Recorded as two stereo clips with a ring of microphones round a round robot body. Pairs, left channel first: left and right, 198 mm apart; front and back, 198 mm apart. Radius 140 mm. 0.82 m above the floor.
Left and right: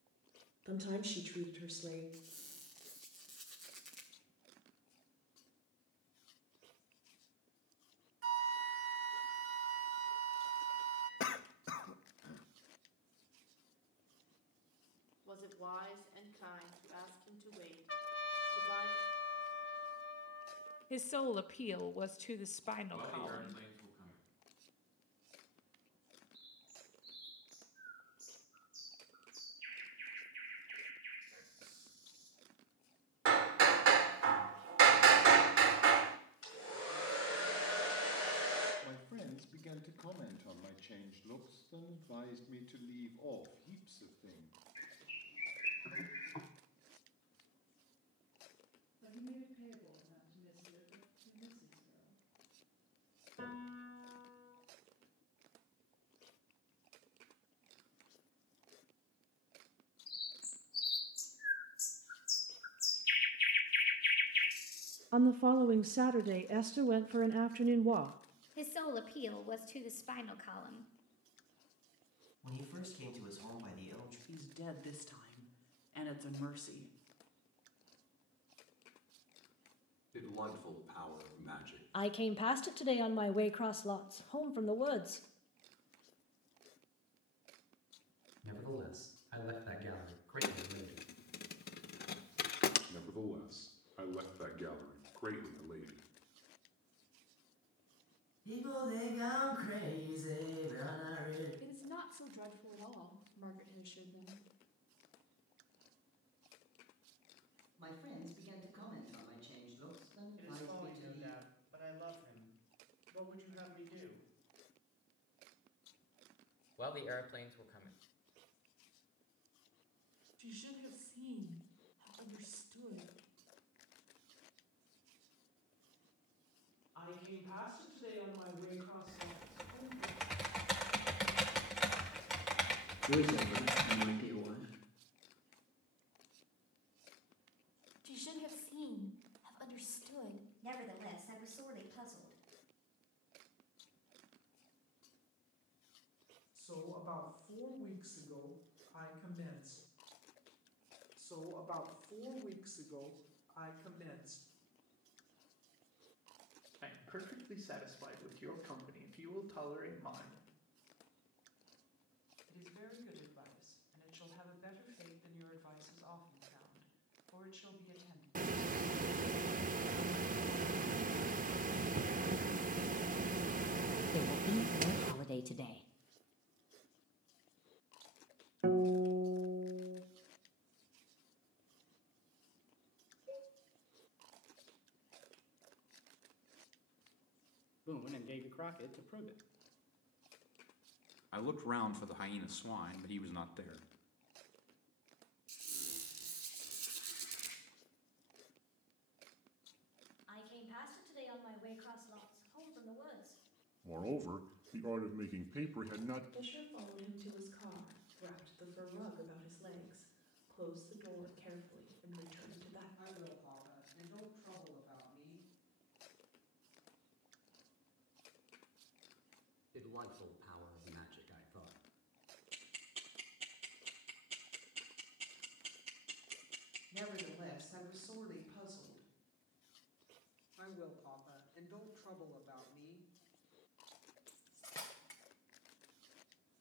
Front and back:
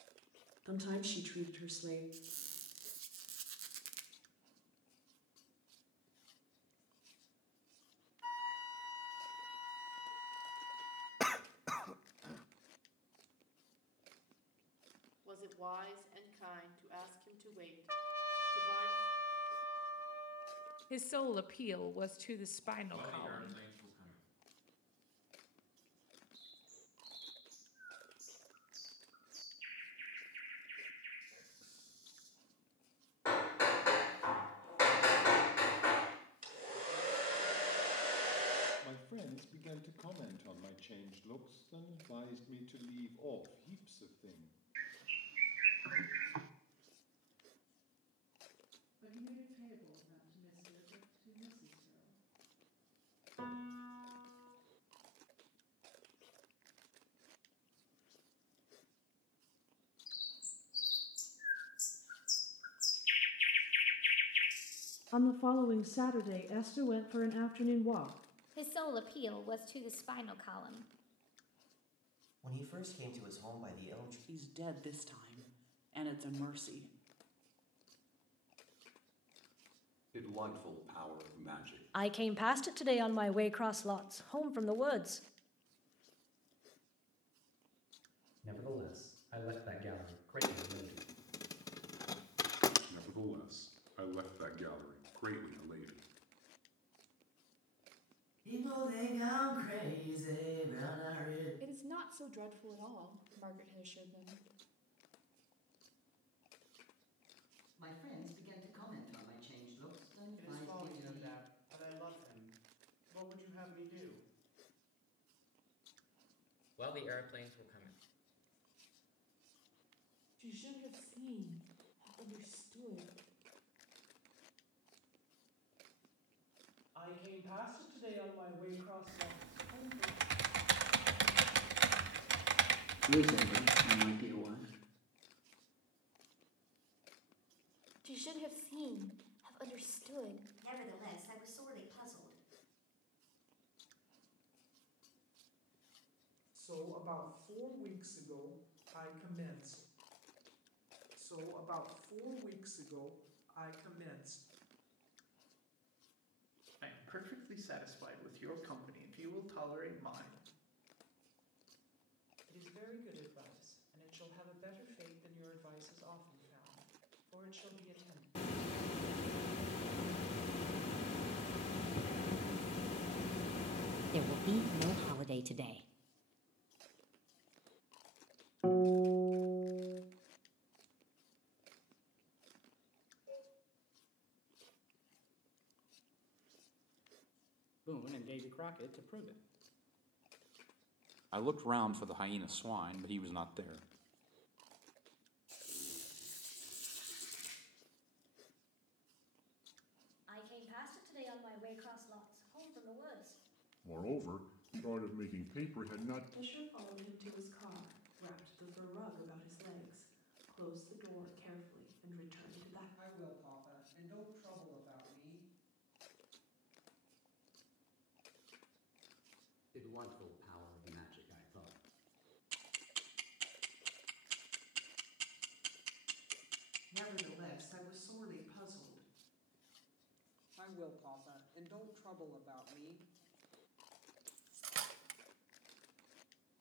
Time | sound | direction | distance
0.7 | a woman speaking | 150° right | 1.6 m
2.1 | a squeak | straight behind | 0.7 m
8.2 | a flute | 95° right | 1.0 m
11.2 | a cough | 90° left | 0.7 m
15.2 | a woman speaking | 135° left | 2.5 m
17.9 | a trumpet | 105° left | 1.6 m
20.9 | a woman speaking | 40° left | 0.7 m
22.9 | a man speaking | 165° left | 7 m
26.3 | a bird | 155° right | 2 m
31.3 | whispering | 120° right | 1.0 m
33.2 | hammering | 80° right | 1.0 m
36.4 | a hair dryer | 135° left | 6 m
38.8 | a man speaking | 55° left | 1.4 m
44.8 | a bird | 165° left | 0.6 m
49.0 | a woman speaking | 170° left | 7.5 m
53.4 | a piano | 155° left | 3 m
60.1 | a bird | 50° left | 1.4 m
65.1 | a woman speaking | 60° right | 0.5 m
68.6 | a woman speaking | 55° left | 1.3 m
72.4 | a man speaking | 115° left | 3.5 m
74.3 | a woman speaking | 120° left | 1.8 m
80.1 | a man speaking | 130° left | 3.5 m
81.9 | a woman speaking | 90° left | 0.8 m
88.4 | a man speaking | 115° right | 4 m
90.4 | a thud | 70° left | 0.6 m
92.9 | a man speaking | straight behind | 1.9 m
98.5 | singing | 130° left | 7 m
101.6 | a woman speaking | 130° left | 1.9 m
107.8 | a man speaking | 170° right | 5 m
110.4 | a man speaking | 150° right | 4.5 m
116.8 | a man speaking | 45° left | 2.0 m
120.4 | a woman speaking | 115° right | 2.5 m
127.0 | a woman speaking | 125° left | 3.5 m
129.1 | typing on a keyboard | straight behind | 0.6 m
133.1 | a man speaking | 110° left | 2.5 m
138.1 | a woman speaking | 95° left | 2.5 m
140.6 | a woman speaking | straight behind | 5 m
146.6 | a woman speaking | 135° left | 3.5 m
151.2 | a woman speaking | 175° left | 3 m
156.8 | a man speaking | 175° right | 2.5 m
162.5 | a woman speaking | 130° left | 4.5 m
168.3 | a hiss | 60° right | 1.0 m
174.1 | a woman speaking | 145° left | 0.6 m
178.6 | a guitar | 95° right | 1.5 m
183.3 | a cowbell | 155° left | 7 m
187.9 | a man speaking | 50° left | 1.4 m
191.3 | a man speaking | 120° left | 0.8 m
195.5 | a squeak | 110° right | 3.5 m
200.3 | a woman speaking | 145° left | 4.5 m
203.8 | a man speaking | 40° right | 0.8 m
206.3 | a woman speaking | 155° right | 4.5 m
213.0 | a woman speaking | 145° left | 6 m
219.7 | a man speaking | 125° right | 2.5 m
222.5 | ticking | 160° right | 0.6 m
226.9 | a woman speaking | 165° right | 5 m
230.6 | a woman speaking | 120° left | 2.5 m
234.3 | cutlery clinking | 170° left | 0.7 m